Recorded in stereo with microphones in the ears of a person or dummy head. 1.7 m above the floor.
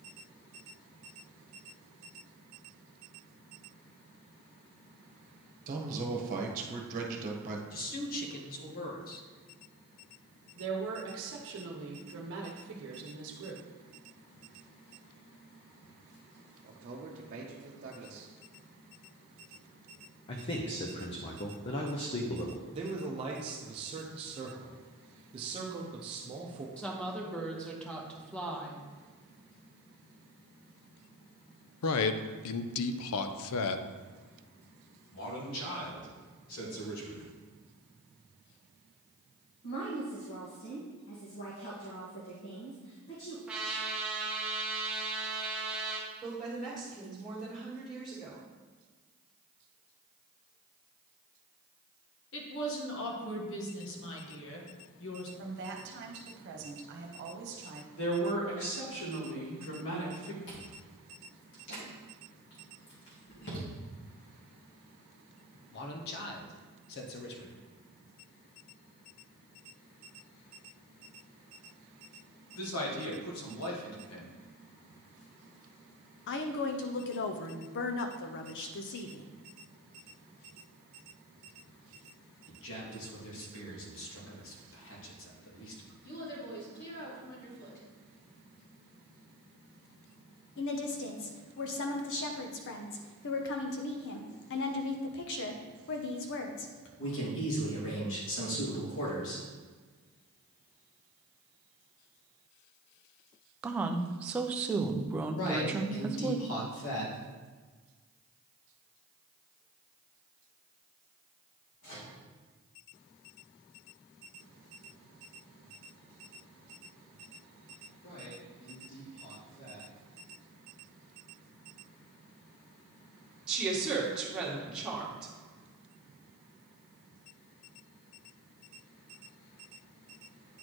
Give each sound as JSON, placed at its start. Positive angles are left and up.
{"t": 5.7, "sound": "a man speaking", "side_deg": -50, "distance_m": 1.3}
{"t": 7.7, "sound": "a man speaking", "side_deg": 45, "distance_m": 1.2}
{"t": 10.6, "sound": "a woman speaking", "side_deg": -65, "distance_m": 0.9}
{"t": 16.6, "sound": "a man speaking", "side_deg": -50, "distance_m": 0.8}
{"t": 20.3, "sound": "a man speaking", "side_deg": 25, "distance_m": 0.5}
{"t": 22.7, "sound": "a man speaking", "side_deg": -35, "distance_m": 0.8}
{"t": 26.8, "sound": "a woman speaking", "side_deg": 0, "distance_m": 1.2}
{"t": 31.8, "sound": "a man speaking", "side_deg": 75, "distance_m": 0.5}
{"t": 35.1, "sound": "a man speaking", "side_deg": 70, "distance_m": 1.9}
{"t": 39.6, "sound": "a woman speaking", "side_deg": 50, "distance_m": 1.6}
{"t": 43.5, "sound": "a trumpet", "side_deg": -10, "distance_m": 1.1}
{"t": 46.2, "sound": "a woman speaking", "side_deg": -5, "distance_m": 1.8}
{"t": 52.3, "sound": "a woman speaking", "side_deg": 60, "distance_m": 1.3}
{"t": 55.4, "sound": "a woman speaking", "side_deg": -55, "distance_m": 1.1}
{"t": 57.9, "sound": "a woman speaking", "side_deg": 60, "distance_m": 2.0}
{"t": 60.5, "sound": "chewing", "side_deg": 55, "distance_m": 1.9}
{"t": 65.7, "sound": "a man speaking", "side_deg": 50, "distance_m": 0.7}
{"t": 72.6, "sound": "a man speaking", "side_deg": 80, "distance_m": 1.5}
{"t": 76.3, "sound": "a woman speaking", "side_deg": 55, "distance_m": 0.6}
{"t": 82.5, "sound": "a man speaking", "side_deg": 65, "distance_m": 1.9}
{"t": 86.0, "sound": "a woman speaking", "side_deg": 65, "distance_m": 3.0}
{"t": 90.6, "sound": "a woman speaking", "side_deg": 65, "distance_m": 0.9}
{"t": 97.0, "sound": "a man speaking", "side_deg": 65, "distance_m": 2.5}
{"t": 103.6, "sound": "a woman speaking", "side_deg": -10, "distance_m": 0.5}
{"t": 105.4, "sound": "a man speaking", "side_deg": 75, "distance_m": 1.8}
{"t": 111.8, "sound": "a microwave", "side_deg": 60, "distance_m": 3.0}
{"t": 118.0, "sound": "a man speaking", "side_deg": 70, "distance_m": 3.0}
{"t": 123.5, "sound": "a woman speaking", "side_deg": -10, "distance_m": 1.6}